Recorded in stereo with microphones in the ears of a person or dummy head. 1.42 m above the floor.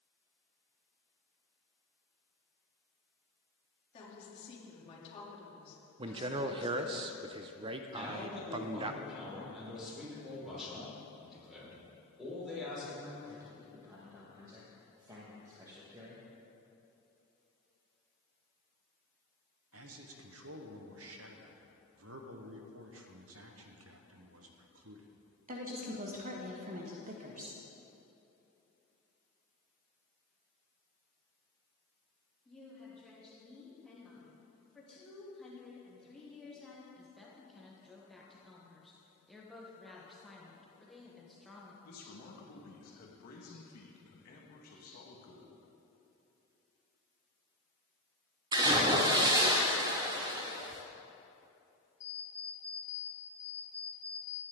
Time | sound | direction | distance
3.9 | a woman speaking | 35° left (ahead or behind) | 3 m
6.0 | a man speaking | 30° right (ahead or behind) | 0.5 m
7.9 | a man speaking | 5° right (ahead or behind) | 5 m
13.0 | a man speaking | 20° right (ahead or behind) | 1.5 m
19.7 | a man speaking | 70° right (ahead or behind) | 1.2 m
25.5 | a woman speaking | 45° right (ahead or behind) | 1.3 m
32.5 | a woman speaking | 5° left (ahead or behind) | 3 m
37.0 | a woman speaking | centre (ahead or behind) | 1.1 m
41.8 | a man speaking | 50° left (ahead or behind) | 1.6 m
48.5 | a splash | 25° right (ahead or behind) | 1.2 m
52.0 | an alarm clock | 60° left (ahead or behind) | 3 m